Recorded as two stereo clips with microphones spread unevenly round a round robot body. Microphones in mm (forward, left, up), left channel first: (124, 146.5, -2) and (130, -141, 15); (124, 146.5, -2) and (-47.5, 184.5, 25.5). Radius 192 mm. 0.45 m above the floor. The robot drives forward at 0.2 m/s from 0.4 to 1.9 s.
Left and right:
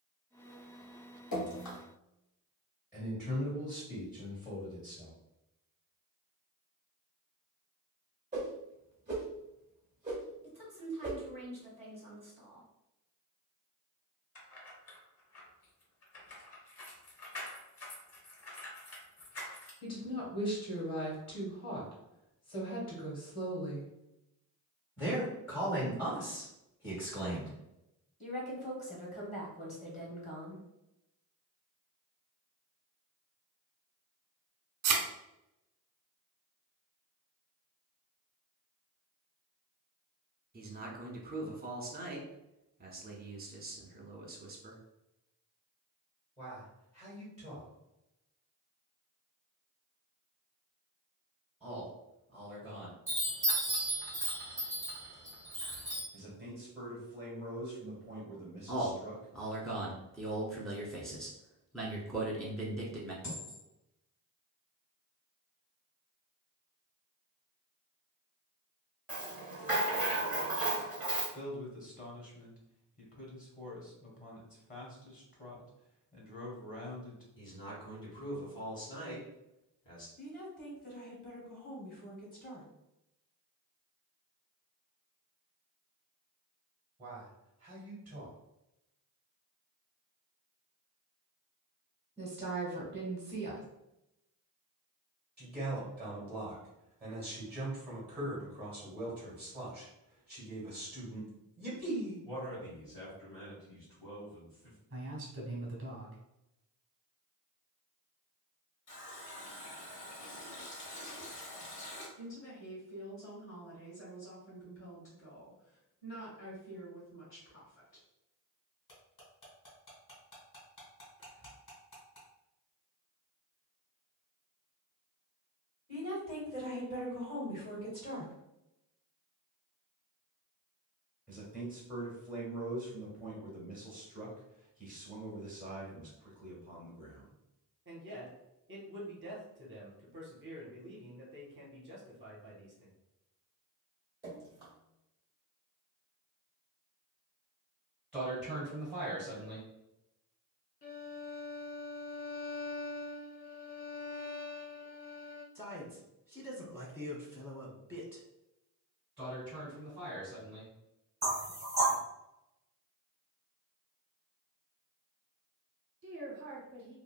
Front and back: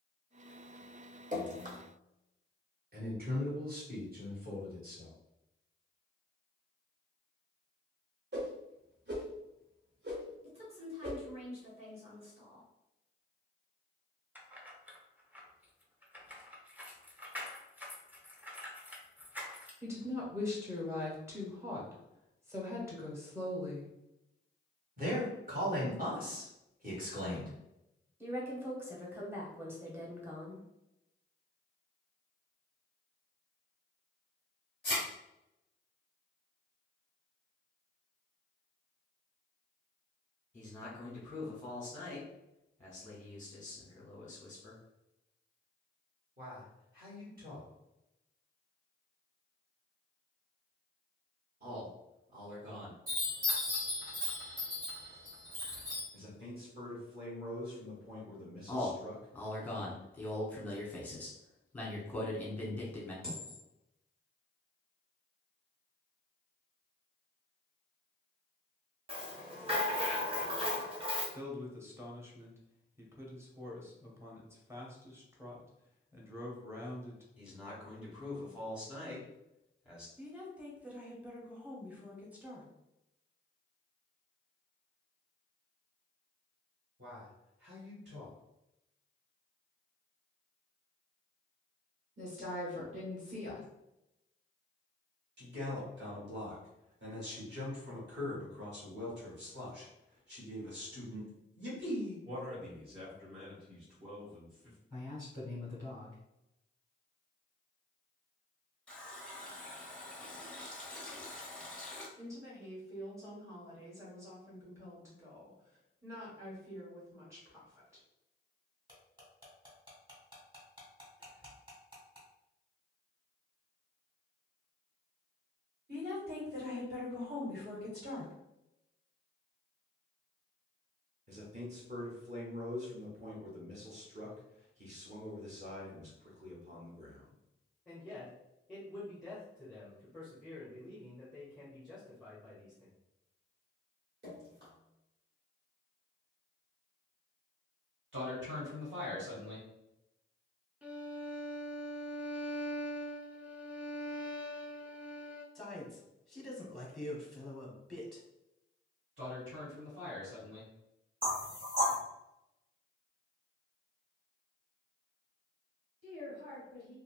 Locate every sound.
1.3 s dripping: 115° left, 1.1 m; by 1.8 s 120° left, 1.1 m
2.9 s a man speaking: 145° left, 1.7 m
8.3 s a whoosh: 160° right, 0.6 m
10.4 s a woman speaking: 160° left, 1.0 m
14.3 s keys jangling: 80° left, 0.8 m
19.8 s a woman speaking: 90° left, 1.6 m
25.0 s a man speaking: 130° left, 1.7 m
28.2 s a woman speaking: 85° left, 1.0 m
34.8 s a thud: 80° right, 0.6 m
40.5 s a man speaking: 65° right, 0.7 m
46.4 s a man speaking: 165° left, 1.4 m
51.6 s a man speaking: straight behind, 1.4 m
53.1 s a chime: 175° left, 1.8 m
56.1 s a man speaking: 170° right, 1.4 m
58.7 s a man speaking: 15° left, 0.9 m
63.2 s a dropped coin: 130° left, 1.9 m
69.1 s a rattle: 175° right, 0.7 m
71.3 s a man speaking: 90° left, 0.9 m
77.4 s a man speaking: 75° left, 1.7 m
80.2 s a woman speaking: 75° left, 1.0 m
87.0 s a man speaking: straight behind, 1.6 m
92.2 s a woman speaking: 155° right, 1.0 m
95.4 s a man speaking: straight behind, 1.4 m
102.2 s a man speaking: 145° left, 1.1 m
104.9 s a man speaking: 115° right, 0.9 m
108.9 s a running tap: 70° left, 1.2 m
112.2 s a woman speaking: 90° left, 1.5 m
118.9 s cutlery clinking: 100° left, 1.9 m
121.2 s whispering: 125° right, 1.4 m
125.9 s a woman speaking: 155° left, 1.8 m
131.3 s a man speaking: straight behind, 0.8 m
137.8 s a man speaking: 90° right, 1.4 m
144.2 s dripping: 175° right, 1.3 m
148.1 s a man speaking: straight behind, 1.9 m
150.8 s a violin: 75° left, 0.5 m
155.6 s a man speaking: 45° left, 0.8 m
159.2 s a man speaking: 170° right, 1.7 m
161.2 s knocking: 155° right, 1.2 m
166.0 s a woman speaking: 130° right, 1.4 m